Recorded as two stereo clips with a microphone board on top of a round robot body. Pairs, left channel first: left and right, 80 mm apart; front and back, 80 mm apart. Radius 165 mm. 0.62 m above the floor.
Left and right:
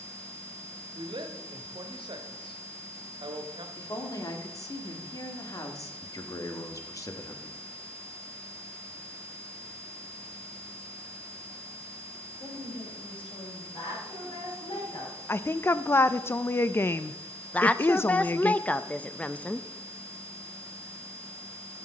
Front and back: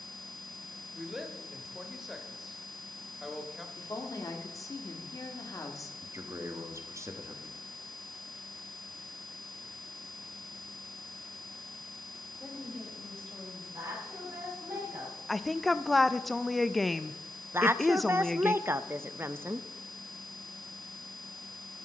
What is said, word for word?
If only I could see him here in the house. Mister Gray rose precipitately. I think I'm glad it's only a game. That's it your is best only a makeup, is it, Remsen?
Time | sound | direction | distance
0.9 | a woman speaking | 95° right | 1.5 m
3.8 | a woman speaking | 45° left | 1.8 m
6.0 | a man speaking | 130° left | 1.3 m
12.4 | a woman speaking | 80° left | 3.5 m
13.7 | a woman speaking | 135° left | 5.5 m
15.3 | a woman speaking | 85° left | 0.5 m
17.5 | a woman speaking | 150° left | 0.6 m